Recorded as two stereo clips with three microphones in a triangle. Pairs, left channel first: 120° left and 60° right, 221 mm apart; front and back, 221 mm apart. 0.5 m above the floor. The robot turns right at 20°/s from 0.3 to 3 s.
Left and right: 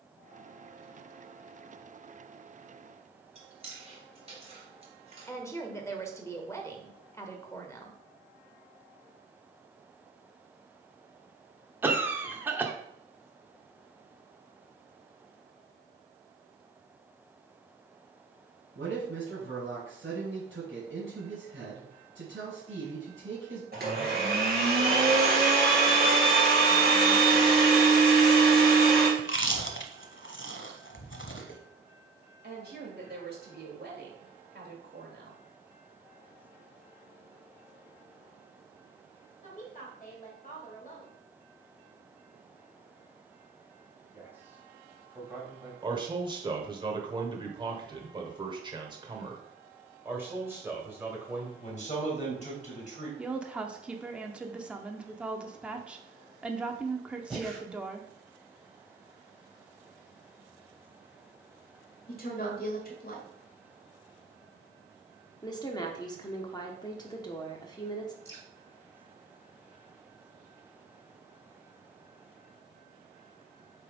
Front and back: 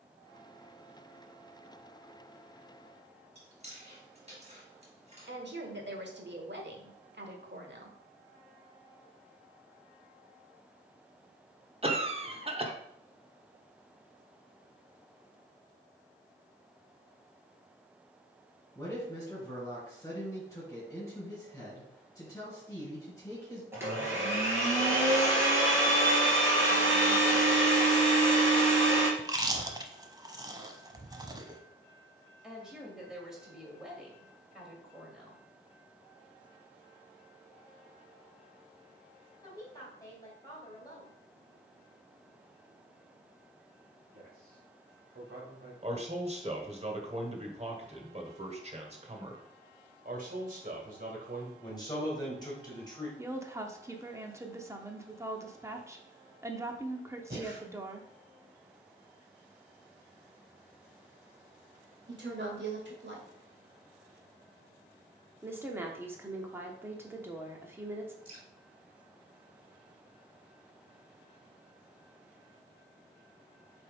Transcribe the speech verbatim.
And hearing that there was to be a wedding, added Coronel. What if Mister Verloc suddenly took it into his head to tell Stevie to take his... And hearing that there was to be a wedding, added Coronel. So he thought they'd let Father alone. Yes. Forgotten by... Our soul stuff is not a coin to be pocketed by the first chance comer. Our soul stuff is not a coin... When some of them took to the tree... The old housekeeper answered the summons with all dispatch, and dropping a curtsy at the door... He turned off the electric light. Mister Matthews coming quietly to the door a few minutes...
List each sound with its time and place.
3.4 s chewing: 120° right, 2.5 m
5.3 s a woman speaking: 165° right, 1.4 m
11.8 s a cough: 135° right, 1.1 m
18.8 s a man speaking: 70° right, 3 m
23.7 s a blender: 100° right, 3 m
29.2 s chewing: 110° left, 0.8 m
32.4 s a woman speaking: 95° right, 2.5 m
39.4 s a woman speaking: 75° left, 3 m
44.1 s a man speaking: 140° right, 2 m
45.8 s a man speaking: 125° right, 1.5 m
50.0 s a man speaking: 140° right, 3 m
51.6 s a man speaking: 70° left, 3 m
53.2 s a woman speaking: 135° right, 0.8 m
57.3 s breathing: 150° right, 2.5 m
62.1 s a woman speaking: 160° left, 1.7 m
65.4 s a woman speaking: 125° left, 1.0 m
68.2 s dripping: 120° right, 4 m